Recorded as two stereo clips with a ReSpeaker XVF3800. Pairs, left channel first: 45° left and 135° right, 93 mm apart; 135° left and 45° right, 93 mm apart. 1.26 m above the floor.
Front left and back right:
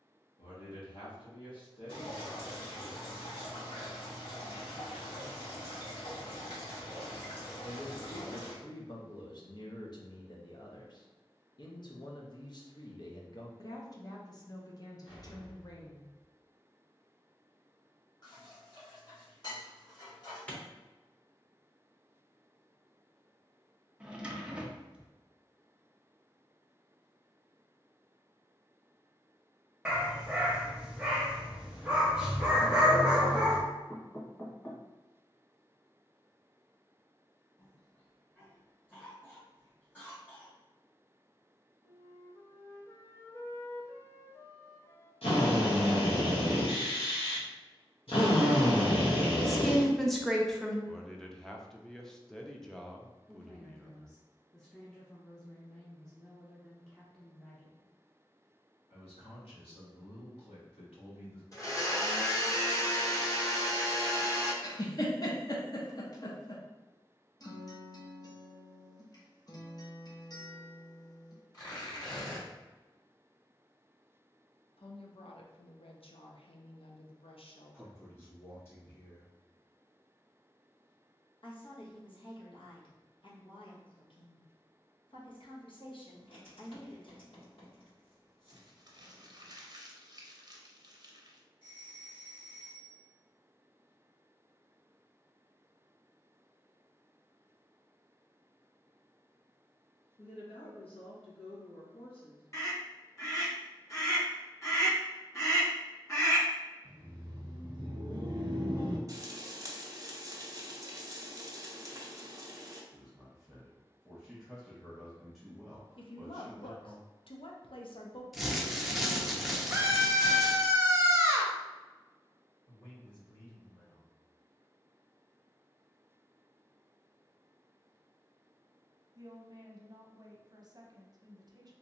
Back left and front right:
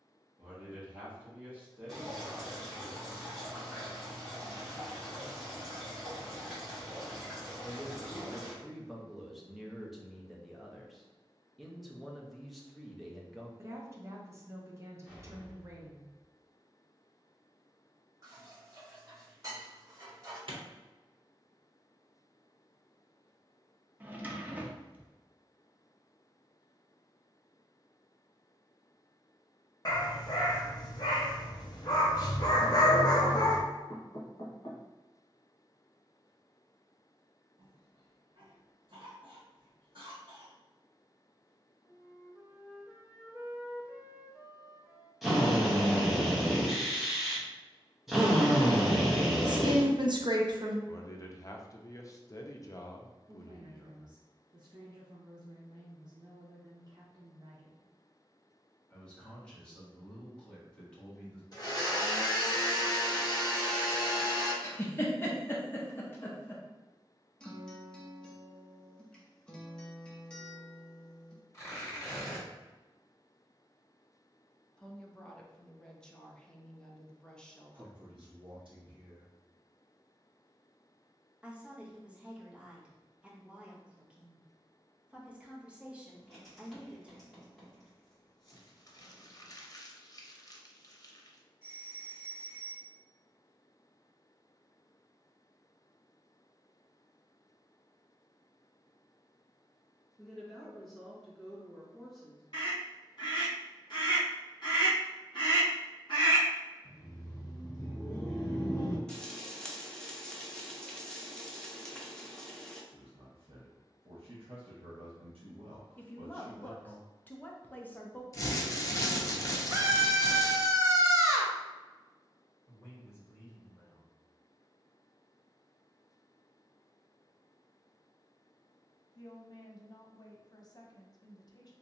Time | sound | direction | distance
0.4 | a man speaking | 25° left | 1.7 m
1.9 | dripping | 45° left | 1.8 m
7.6 | a man speaking | 45° left | 0.7 m
13.6 | a woman speaking | 10° left | 0.8 m
15.0 | an explosion | 25° left | 1.9 m
18.2 | dishes clattering | 5° left | 1.7 m
20.5 | a clap | 35° right | 0.9 m
24.0 | a drawer | 80° right | 0.5 m
29.9 | a dog barking | 145° left | 0.8 m
33.9 | knocking | 105° left | 1.4 m
37.6 | a cough | 25° right | 1.2 m
41.8 | a flute | 15° left | 0.6 m
45.2 | a drill | 45° left | 1.1 m
49.4 | a woman speaking | 45° right | 0.7 m
50.9 | a man speaking | 125° left | 0.5 m
53.3 | a woman speaking | 35° right | 0.7 m
58.9 | a man speaking | 55° left | 1.6 m
61.5 | a blender | 95° left | 1.0 m
64.6 | a giggle | 75° left | 0.7 m
67.4 | a guitar | 60° left | 0.8 m
71.5 | tearing paper | 80° left | 1.9 m
74.8 | a woman speaking | 55° left | 0.7 m
77.7 | a man speaking | 20° right | 1.7 m
81.4 | a woman speaking | 30° left | 1.1 m
86.1 | writing | 45° left | 1.9 m
88.5 | crumpling | 175° right | 0.6 m
91.6 | a doorbell | 15° left | 1.5 m
100.2 | a woman speaking | 45° left | 1.4 m
102.5 | a scream | 100° left | 1.3 m
106.8 | laughter | 155° right | 0.7 m
109.1 | frying | 150° right | 0.7 m
112.9 | a man speaking | 45° right | 1.0 m
116.0 | a woman speaking | 65° left | 0.5 m
118.3 | crumpling | 135° left | 0.6 m
119.7 | a scream | 85° right | 0.6 m
122.7 | a man speaking | 70° left | 1.7 m
129.1 | a woman speaking | straight behind | 0.7 m